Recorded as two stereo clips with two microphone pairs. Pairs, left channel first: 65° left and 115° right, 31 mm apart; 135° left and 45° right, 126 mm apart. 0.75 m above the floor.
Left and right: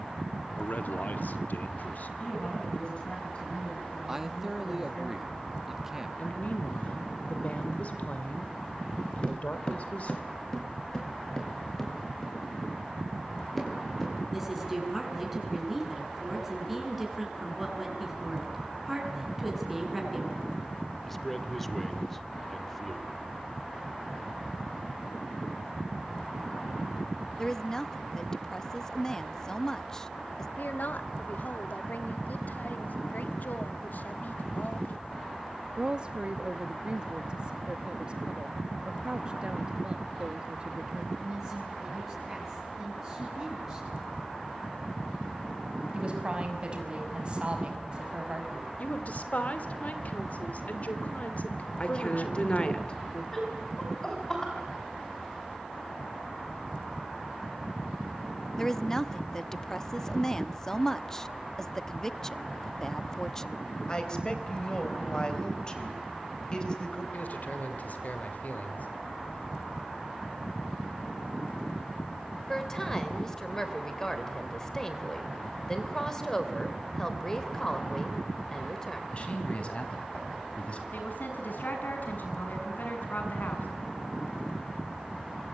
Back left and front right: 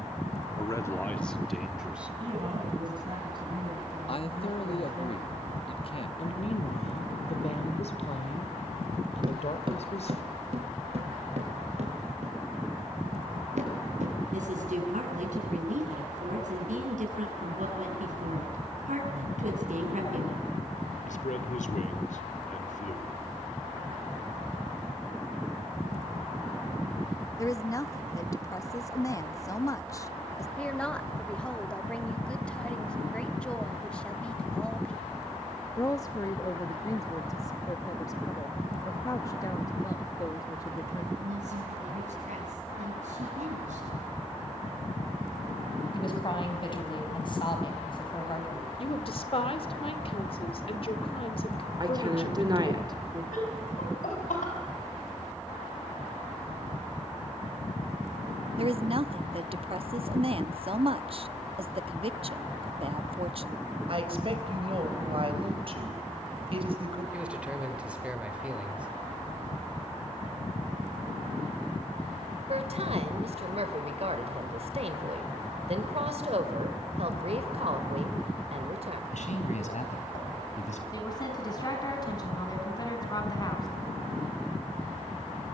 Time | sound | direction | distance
0.6 | a man speaking | 80° left | 1.3 m
2.2 | a woman speaking | 5° left | 5 m
4.1 | a man speaking | 165° left | 0.9 m
6.2 | a woman speaking | 100° left | 2.5 m
9.2 | footsteps | 5° left | 3 m
14.3 | a woman speaking | 35° right | 8 m
21.1 | a man speaking | 145° left | 1.6 m
27.4 | a woman speaking | 110° left | 0.6 m
30.6 | a woman speaking | 55° left | 1.3 m
35.7 | a woman speaking | 165° right | 0.8 m
41.2 | a woman speaking | 35° right | 6 m
45.9 | a woman speaking | 175° right | 5.5 m
48.8 | a woman speaking | 95° left | 2.5 m
51.8 | a woman speaking | 10° left | 3 m
53.3 | laughter | 135° left | 5 m
58.6 | a woman speaking | 10° right | 0.9 m
63.9 | a woman speaking | straight ahead | 4 m
67.1 | a man speaking | 35° left | 3 m
72.5 | a woman speaking | 10° right | 3 m
79.1 | a man speaking | 110° left | 4 m
80.9 | a woman speaking | 75° left | 6.5 m